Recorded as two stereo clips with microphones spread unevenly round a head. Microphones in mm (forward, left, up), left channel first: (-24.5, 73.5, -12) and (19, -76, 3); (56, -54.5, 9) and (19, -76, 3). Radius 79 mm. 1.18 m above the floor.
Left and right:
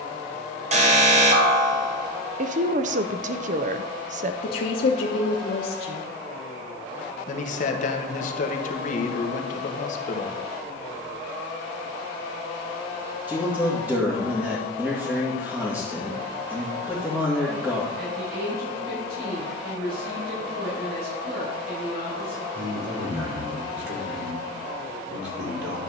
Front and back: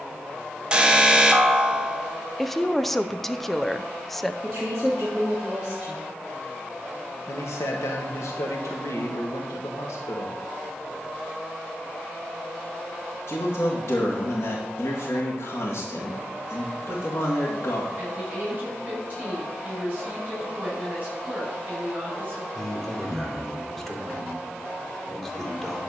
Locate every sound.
0.7 s an alarm: 105° right, 1.4 m
2.4 s a woman speaking: 65° right, 0.6 m
4.4 s a woman speaking: 130° left, 1.0 m
7.3 s a man speaking: 70° left, 1.3 m
13.3 s a man speaking: 10° left, 2 m
18.0 s a woman speaking: 100° right, 6 m
22.6 s a man speaking: 55° right, 3.5 m